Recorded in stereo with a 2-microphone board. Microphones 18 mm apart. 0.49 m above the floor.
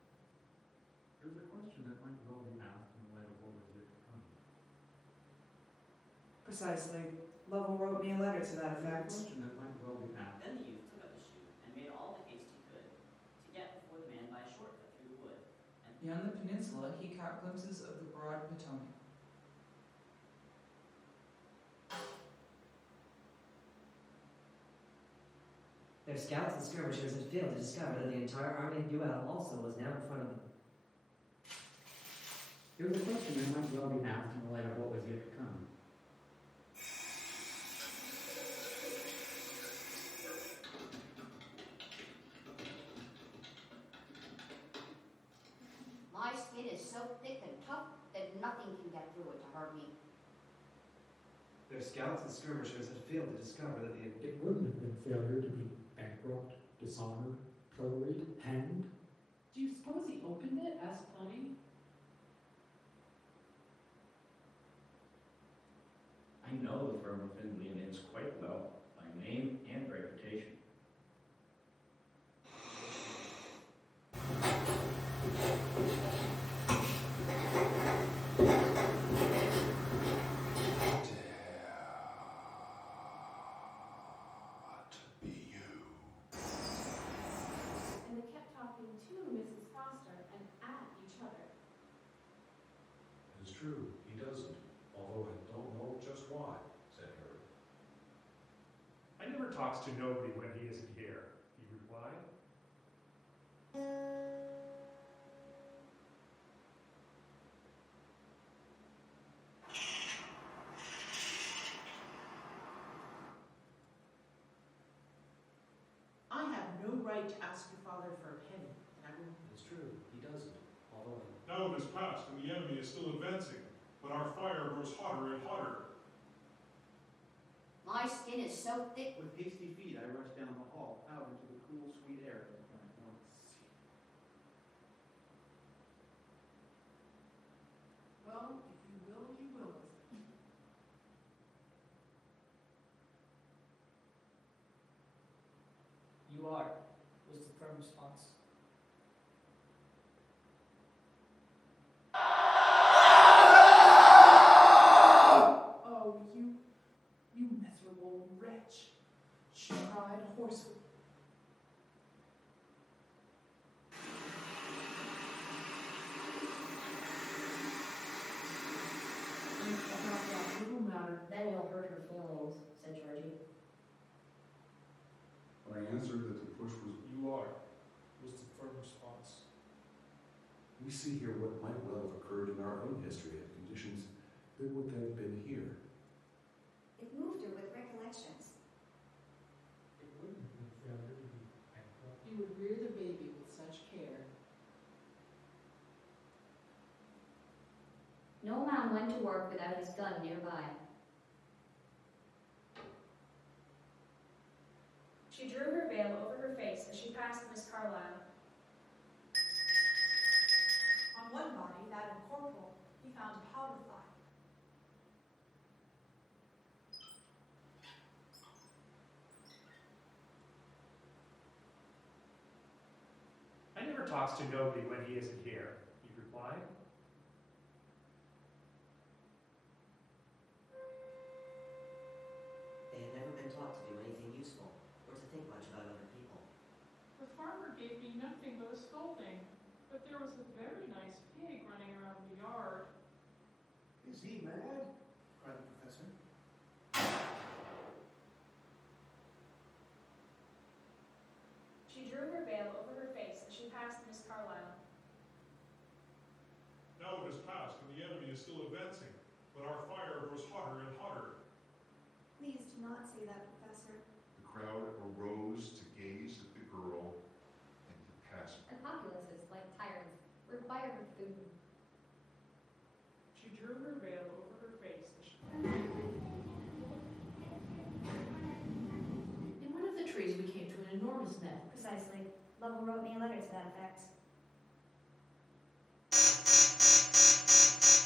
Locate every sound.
1.2 s a man speaking: 25° left (ahead or behind), 1.9 m
6.5 s a woman speaking: 5° left (ahead or behind), 1.1 m
8.8 s a man speaking: 40° left (ahead or behind), 1.0 m
10.4 s a man speaking: 25° left (ahead or behind), 1.9 m
16.0 s a woman speaking: 25° right (ahead or behind), 0.7 m
21.9 s a snare drum: 25° left (ahead or behind), 2.0 m
26.1 s a man speaking: 20° left (ahead or behind), 0.8 m
31.4 s crumpling: 40° left (ahead or behind), 0.7 m
32.8 s a man speaking: centre (ahead or behind), 0.7 m
36.7 s a running tap: 45° left (ahead or behind), 1.5 m
40.6 s typing on a keyboard: 40° right (ahead or behind), 0.7 m
46.1 s a woman speaking: 25° left (ahead or behind), 1.3 m
51.7 s a man speaking: 35° left (ahead or behind), 0.9 m
54.2 s a man speaking: 10° right (ahead or behind), 0.9 m
59.5 s a woman speaking: 55° left (ahead or behind), 1.5 m
66.4 s a man speaking: 45° left (ahead or behind), 1.6 m
72.4 s snoring: 55° left (ahead or behind), 1.1 m
74.1 s writing: 25° left (ahead or behind), 1.8 m
81.0 s whispering: 20° left (ahead or behind), 1.7 m
86.3 s a bird: centre (ahead or behind), 1.1 m
88.0 s a woman speaking: 30° left (ahead or behind), 1.4 m
93.3 s a man speaking: 35° left (ahead or behind), 1.7 m
99.2 s a man speaking: 25° right (ahead or behind), 0.7 m
103.7 s a guitar: 25° left (ahead or behind), 0.5 m
109.6 s a bird: 20° left (ahead or behind), 1.2 m
116.3 s a woman speaking: 35° right (ahead or behind), 0.8 m
119.4 s a man speaking: 15° right (ahead or behind), 0.7 m
121.5 s a man speaking: 20° right (ahead or behind), 0.9 m
127.8 s a woman speaking: 15° left (ahead or behind), 1.0 m
129.2 s a man speaking: 20° left (ahead or behind), 0.9 m
133.2 s whispering: 35° left (ahead or behind), 1.0 m
138.2 s a woman speaking: 10° right (ahead or behind), 1.5 m
140.1 s a snare drum: 15° right (ahead or behind), 0.9 m
146.3 s a man speaking: centre (ahead or behind), 1.6 m
152.1 s a scream: 5° left (ahead or behind), 0.7 m
155.8 s a woman speaking: 10° right (ahead or behind), 1.3 m
159.7 s a snare drum: 10° right (ahead or behind), 0.7 m
163.9 s a running tap: 45° left (ahead or behind), 0.8 m
169.6 s a woman speaking: 10° right (ahead or behind), 1.6 m
171.2 s a woman speaking: 30° left (ahead or behind), 1.8 m
175.6 s a man speaking: 20° left (ahead or behind), 1.3 m
177.0 s a man speaking: 15° left (ahead or behind), 1.9 m
180.8 s a man speaking: 15° right (ahead or behind), 0.7 m
187.0 s a woman speaking: 30° left (ahead or behind), 1.0 m
190.0 s a man speaking: 25° left (ahead or behind), 1.8 m
192.2 s a woman speaking: 20° left (ahead or behind), 0.7 m
198.4 s a woman speaking: centre (ahead or behind), 1.4 m
202.8 s a cupboard door: 10° left (ahead or behind), 1.4 m
205.3 s a woman speaking: 20° left (ahead or behind), 1.3 m
209.3 s a bell: 70° left (ahead or behind), 0.6 m
211.1 s a woman speaking: 25° left (ahead or behind), 1.8 m
216.9 s a squeak: 25° right (ahead or behind), 0.9 m
223.8 s a man speaking: 20° left (ahead or behind), 0.8 m
230.7 s a flute: 35° left (ahead or behind), 0.8 m
232.9 s a man speaking: 25° left (ahead or behind), 1.2 m
237.2 s a woman speaking: 45° left (ahead or behind), 1.6 m
244.0 s a man speaking: 40° left (ahead or behind), 1.7 m
246.9 s a gunshot: 20° left (ahead or behind), 2.0 m
251.9 s a woman speaking: 30° left (ahead or behind), 1.6 m
257.0 s a man speaking: 15° left (ahead or behind), 1.4 m
262.4 s a woman speaking: 30° right (ahead or behind), 0.7 m
264.4 s a man speaking: 5° right (ahead or behind), 1.7 m
268.7 s a woman speaking: 25° right (ahead or behind), 0.8 m
273.4 s a woman speaking: 25° right (ahead or behind), 0.7 m
275.4 s a child speaking: 20° left (ahead or behind), 0.9 m
279.6 s a woman speaking: 25° left (ahead or behind), 1.0 m
281.7 s a woman speaking: 35° left (ahead or behind), 1.9 m
286.1 s an alarm: 5° left (ahead or behind), 0.6 m